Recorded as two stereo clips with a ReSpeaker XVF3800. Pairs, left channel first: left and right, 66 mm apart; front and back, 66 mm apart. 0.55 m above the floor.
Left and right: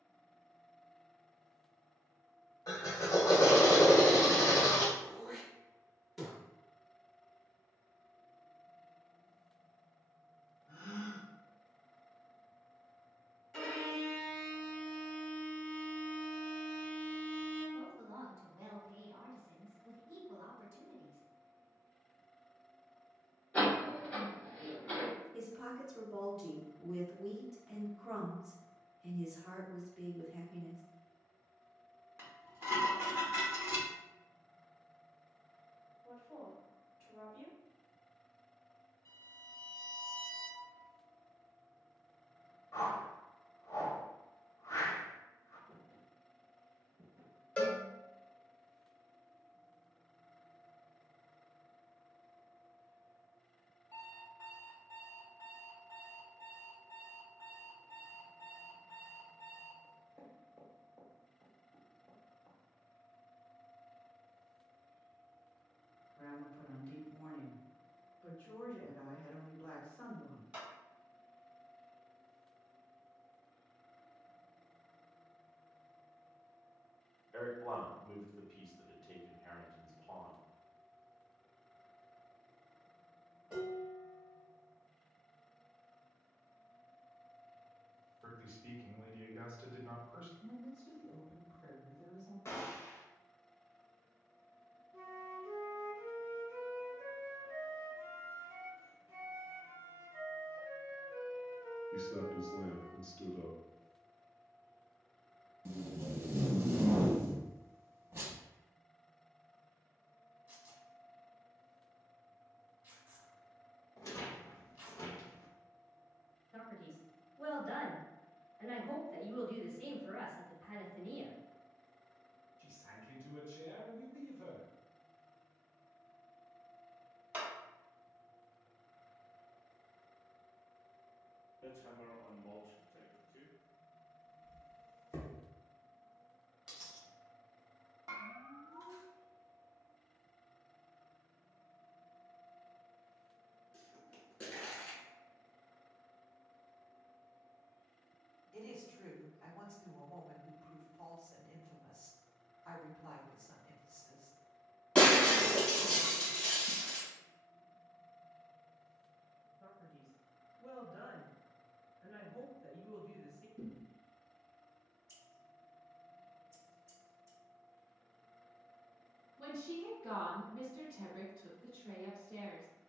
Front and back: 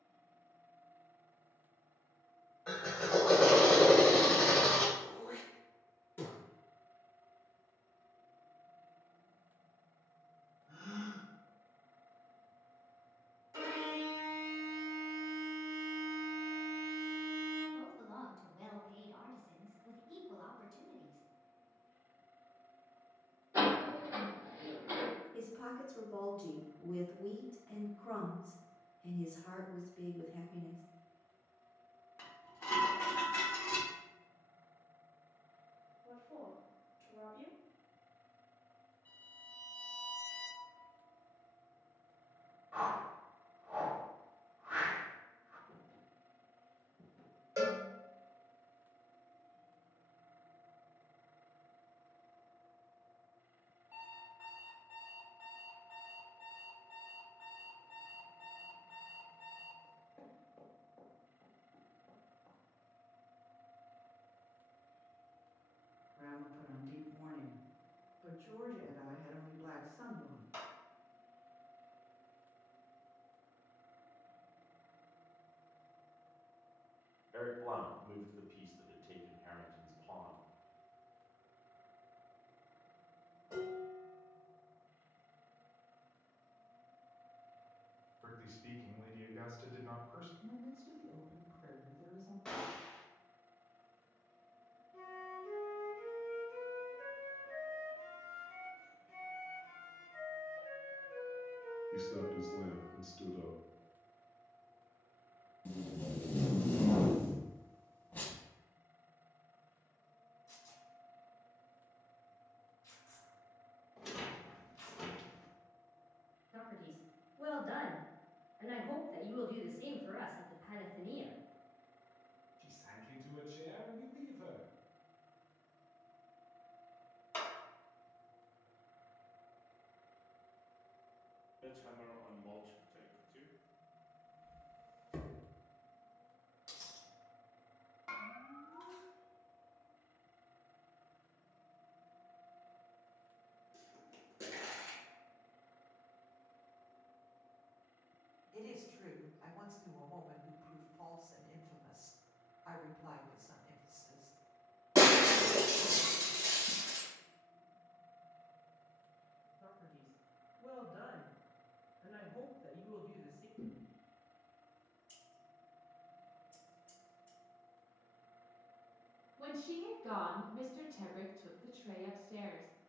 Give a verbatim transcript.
Both belong to well-paid artisans with equal opportunities. His pockets were bulgy with wheat and crumbs, and his heart was big with happiness. What for? To rob you? Grandma put on deep mourning, but Georgia and I had only black sunblock. Eric Blount moved the piece that had taken Harrington's pawn. Strictly speaking, Lady Augusta did not personally... In the midst of the opening prayer, there is only... He stopped his lamp and stood up. Socrates, well done. And I hope that you will do the same for us at the Panathenaea. She sank into a chair and we leave her. Hammer on mulch potato too. It is true, I once knew a woman who proved false and infamous. I replied with some emphasis. Socrates, well done. And I hope that you will do the same. When she had gone, Mister Tebrick took the tray upstairs.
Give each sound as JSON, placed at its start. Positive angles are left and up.
{"t": 2.7, "sound": "a drill", "azimuth_deg": 75, "distance_m": 0.8}
{"t": 5.0, "sound": "throat clearing", "azimuth_deg": 0, "distance_m": 0.8}
{"t": 10.7, "sound": "a gasp", "azimuth_deg": 160, "distance_m": 1.4}
{"t": 13.5, "sound": "a violin", "azimuth_deg": 180, "distance_m": 2.0}
{"t": 17.7, "sound": "a woman speaking", "azimuth_deg": -85, "distance_m": 1.2}
{"t": 23.5, "sound": "a door slam", "azimuth_deg": 160, "distance_m": 1.5}
{"t": 25.3, "sound": "a woman speaking", "azimuth_deg": -15, "distance_m": 0.7}
{"t": 32.2, "sound": "dishes clattering", "azimuth_deg": -50, "distance_m": 0.8}
{"t": 36.0, "sound": "a woman speaking", "azimuth_deg": -175, "distance_m": 2.0}
{"t": 39.0, "sound": "a violin", "azimuth_deg": 60, "distance_m": 0.6}
{"t": 42.7, "sound": "a whoosh", "azimuth_deg": 120, "distance_m": 0.5}
{"t": 45.7, "sound": "footsteps", "azimuth_deg": -165, "distance_m": 1.7}
{"t": 47.6, "sound": "a cowbell", "azimuth_deg": 160, "distance_m": 0.8}
{"t": 53.9, "sound": "an alarm clock", "azimuth_deg": -135, "distance_m": 1.1}
{"t": 59.8, "sound": "knocking", "azimuth_deg": -55, "distance_m": 1.0}
{"t": 66.2, "sound": "a woman speaking", "azimuth_deg": 160, "distance_m": 1.2}
{"t": 70.5, "sound": "a clap", "azimuth_deg": -150, "distance_m": 1.5}
{"t": 77.3, "sound": "a man speaking", "azimuth_deg": 175, "distance_m": 1.1}
{"t": 83.5, "sound": "dishes clattering", "azimuth_deg": -160, "distance_m": 1.8}
{"t": 88.2, "sound": "a man speaking", "azimuth_deg": -145, "distance_m": 1.4}
{"t": 90.4, "sound": "a woman speaking", "azimuth_deg": 175, "distance_m": 1.9}
{"t": 92.5, "sound": "a gunshot", "azimuth_deg": 70, "distance_m": 0.6}
{"t": 94.9, "sound": "a flute", "azimuth_deg": -120, "distance_m": 1.6}
{"t": 101.9, "sound": "a man speaking", "azimuth_deg": 55, "distance_m": 0.7}
{"t": 105.7, "sound": "tape being pulled", "azimuth_deg": -55, "distance_m": 0.6}
{"t": 110.5, "sound": "tearing paper", "azimuth_deg": -30, "distance_m": 0.9}
{"t": 114.0, "sound": "a rattle", "azimuth_deg": 95, "distance_m": 0.8}
{"t": 116.5, "sound": "a man speaking", "azimuth_deg": 175, "distance_m": 2.0}
{"t": 122.6, "sound": "a man speaking", "azimuth_deg": -135, "distance_m": 1.9}
{"t": 127.3, "sound": "a clap", "azimuth_deg": -35, "distance_m": 0.9}
{"t": 131.6, "sound": "hammering", "azimuth_deg": 85, "distance_m": 1.0}
{"t": 136.7, "sound": "a dropped coin", "azimuth_deg": -165, "distance_m": 1.0}
{"t": 138.1, "sound": "a bell", "azimuth_deg": -100, "distance_m": 0.7}
{"t": 143.7, "sound": "a pop", "azimuth_deg": 165, "distance_m": 1.0}
{"t": 148.5, "sound": "a woman speaking", "azimuth_deg": 145, "distance_m": 1.4}
{"t": 154.9, "sound": "breaking glass", "azimuth_deg": 170, "distance_m": 1.6}
{"t": 159.6, "sound": "a man speaking", "azimuth_deg": 5, "distance_m": 1.0}
{"t": 163.6, "sound": "a thud", "azimuth_deg": -150, "distance_m": 1.9}
{"t": 165.1, "sound": "scissors", "azimuth_deg": -60, "distance_m": 0.9}
{"t": 169.4, "sound": "a woman speaking", "azimuth_deg": -165, "distance_m": 1.8}